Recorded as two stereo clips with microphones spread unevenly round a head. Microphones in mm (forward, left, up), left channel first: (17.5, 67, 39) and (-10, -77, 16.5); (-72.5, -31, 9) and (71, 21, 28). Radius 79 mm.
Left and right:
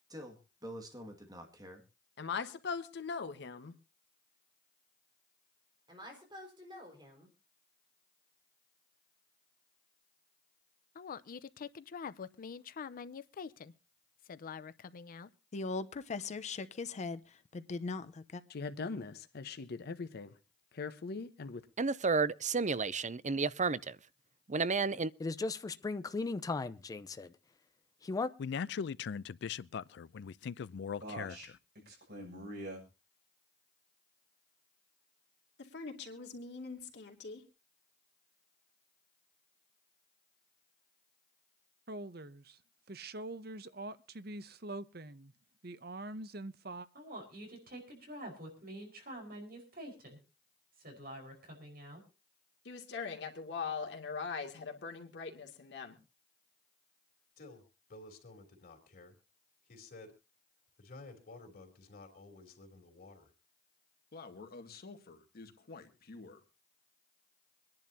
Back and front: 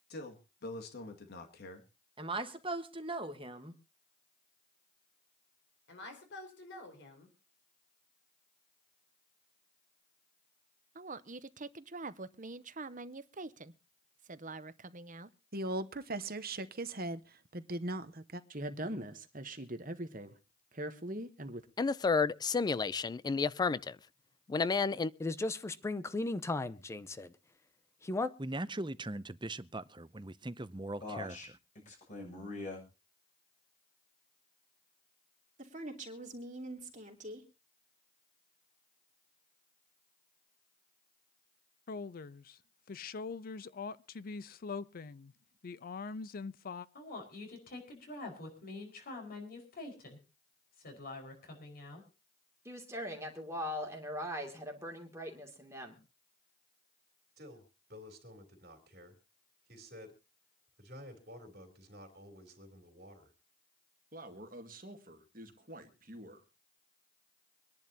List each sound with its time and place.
0.1 s a man speaking: 165° right, 2 m
2.2 s a woman speaking: 80° left, 1.4 m
5.9 s a woman speaking: 165° right, 5 m
10.9 s a woman speaking: 55° left, 0.7 m
15.5 s a woman speaking: 40° left, 0.9 m
18.5 s a woman speaking: 60° left, 1.1 m
21.8 s a man speaking: 105° right, 0.5 m
25.2 s a man speaking: 145° left, 0.7 m
28.4 s a man speaking: 85° left, 0.5 m
31.0 s a man speaking: 115° right, 7 m
35.6 s a woman speaking: 65° left, 3 m
41.9 s a woman speaking: 125° right, 0.7 m
47.0 s a woman speaking: 130° right, 5 m
52.6 s a woman speaking: 95° left, 2.5 m
57.4 s a man speaking: 50° left, 3.5 m
64.1 s a man speaking: 55° left, 1.9 m